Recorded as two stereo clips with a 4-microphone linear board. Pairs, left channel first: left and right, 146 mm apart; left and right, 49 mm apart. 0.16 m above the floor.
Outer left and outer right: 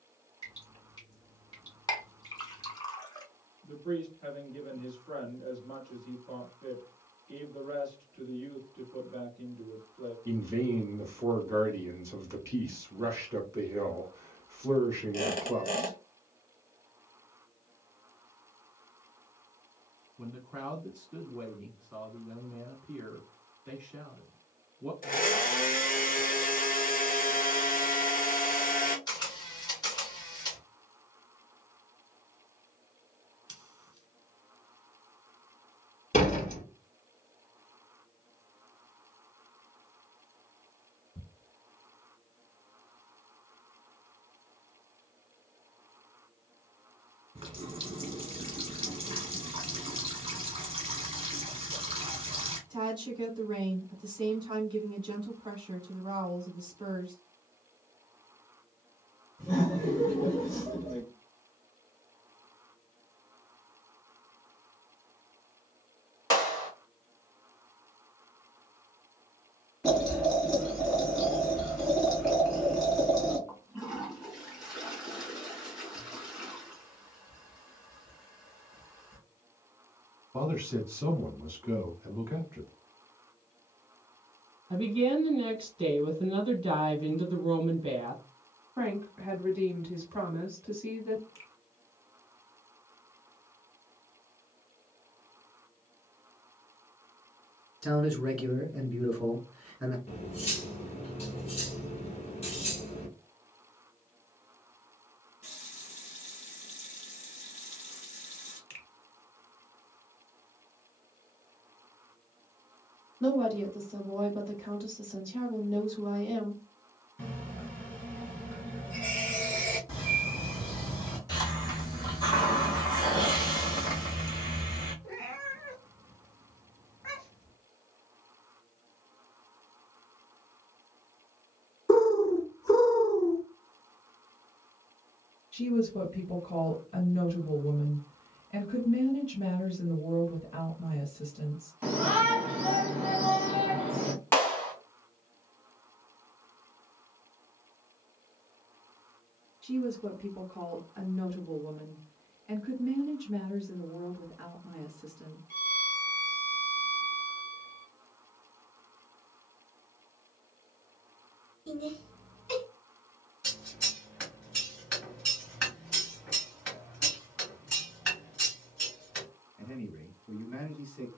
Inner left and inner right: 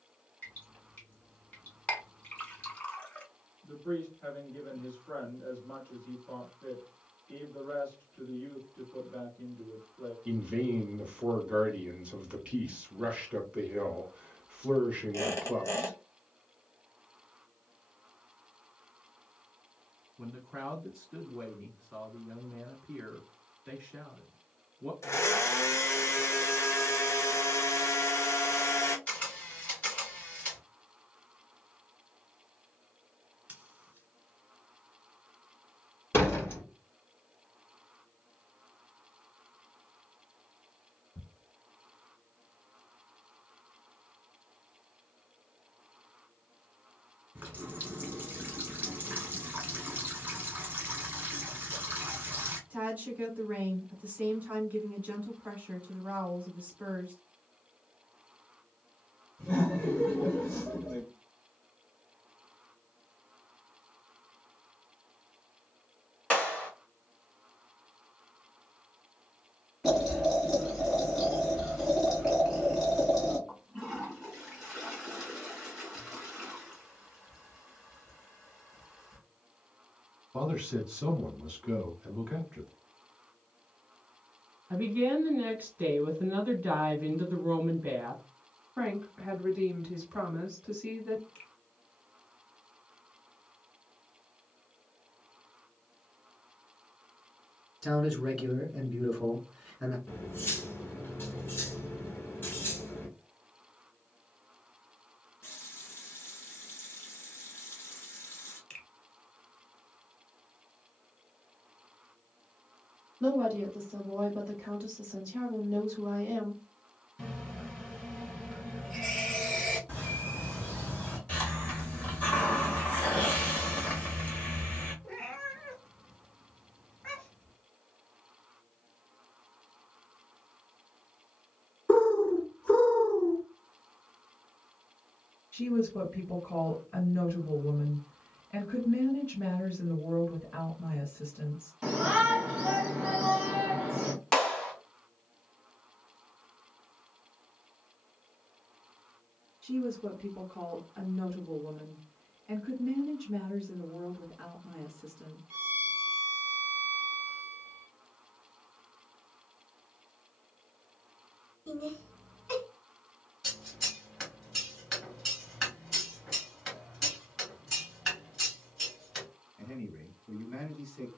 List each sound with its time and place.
0.4 s dripping: 30° left (ahead or behind), 1.9 m
1.9 s a clink: 25° left (ahead or behind), 0.7 m
3.6 s a man speaking: 25° left (ahead or behind), 1.6 m
10.2 s a man speaking: 20° right (ahead or behind), 1.0 m
15.1 s a squeak: 65° left (ahead or behind), 1.1 m
20.2 s a man speaking: 10° right (ahead or behind), 1.4 m
25.0 s a blender: 70° left (ahead or behind), 0.6 m
29.1 s a camera shutter: 30° left (ahead or behind), 1.8 m
33.5 s scissors: 30° right (ahead or behind), 1.3 m
36.1 s a door slam: 50° left (ahead or behind), 1.7 m
41.1 s ticking: 30° left (ahead or behind), 1.4 m
47.4 s a running tap: 35° right (ahead or behind), 1.1 m
52.7 s a woman speaking: 30° right (ahead or behind), 1.3 m
59.4 s laughter: 20° left (ahead or behind), 2.0 m
66.3 s a clap: 25° left (ahead or behind), 1.9 m
69.8 s boiling: centre (ahead or behind), 1.9 m
73.5 s a toilet flushing: 5° right (ahead or behind), 1.4 m
80.3 s a man speaking: 15° right (ahead or behind), 1.1 m
84.7 s a woman speaking: 35° right (ahead or behind), 1.3 m
88.8 s a woman speaking: 15° right (ahead or behind), 1.4 m
91.3 s a finger snap: 20° left (ahead or behind), 1.1 m
97.8 s a man speaking: centre (ahead or behind), 1.8 m
100.1 s cutlery clinking: 45° left (ahead or behind), 1.0 m
105.4 s a running tap: 50° left (ahead or behind), 1.2 m
108.7 s a finger snap: 15° left (ahead or behind), 1.2 m
113.2 s a woman speaking: 15° right (ahead or behind), 1.1 m
117.2 s a running tap: 10° left (ahead or behind), 1.6 m
119.9 s a bird: 25° left (ahead or behind), 1.8 m
121.3 s a hiss: 25° left (ahead or behind), 1.4 m
125.0 s a cat meowing: 20° left (ahead or behind), 1.1 m
131.9 s a bird: 25° left (ahead or behind), 0.6 m
135.5 s a woman speaking: 40° left (ahead or behind), 1.9 m
141.8 s a shout: 10° right (ahead or behind), 1.2 m
144.3 s a clap: 15° left (ahead or behind), 1.1 m
149.6 s a woman speaking: centre (ahead or behind), 1.6 m
155.5 s a violin: 65° right (ahead or behind), 0.6 m
161.7 s laughter: 40° left (ahead or behind), 1.9 m
163.4 s scissors: 5° left (ahead or behind), 1.8 m
169.6 s a man speaking: 10° left (ahead or behind), 1.0 m